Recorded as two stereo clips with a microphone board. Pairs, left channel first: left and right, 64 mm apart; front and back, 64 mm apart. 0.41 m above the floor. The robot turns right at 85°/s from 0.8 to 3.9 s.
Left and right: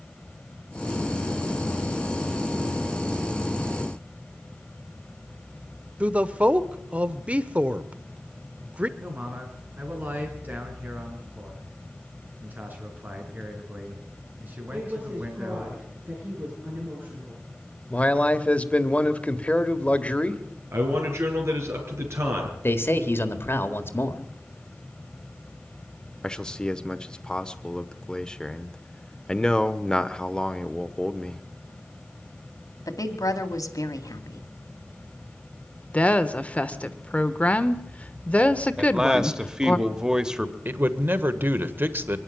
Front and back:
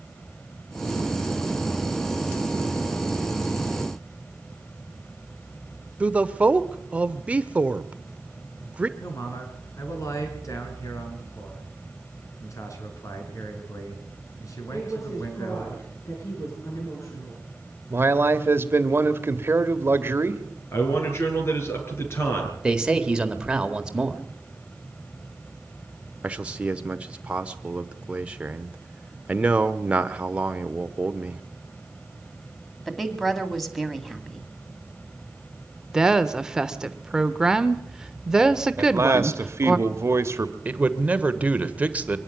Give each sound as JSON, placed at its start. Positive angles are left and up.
{"t": 6.0, "sound": "a woman speaking", "azimuth_deg": -135, "distance_m": 0.9}
{"t": 9.0, "sound": "a man speaking", "azimuth_deg": -30, "distance_m": 5.0}
{"t": 14.7, "sound": "a woman speaking", "azimuth_deg": -30, "distance_m": 6.5}
{"t": 17.9, "sound": "a man speaking", "azimuth_deg": 150, "distance_m": 1.3}
{"t": 20.7, "sound": "a man speaking", "azimuth_deg": -45, "distance_m": 6.0}
{"t": 22.6, "sound": "a man speaking", "azimuth_deg": 115, "distance_m": 1.8}
{"t": 26.2, "sound": "a man speaking", "azimuth_deg": 150, "distance_m": 0.8}
{"t": 32.9, "sound": "a woman speaking", "azimuth_deg": 90, "distance_m": 2.0}
{"t": 35.9, "sound": "a woman speaking", "azimuth_deg": 120, "distance_m": 1.1}
{"t": 38.8, "sound": "a man speaking", "azimuth_deg": -165, "distance_m": 1.5}
{"t": 40.6, "sound": "a man speaking", "azimuth_deg": -125, "distance_m": 1.4}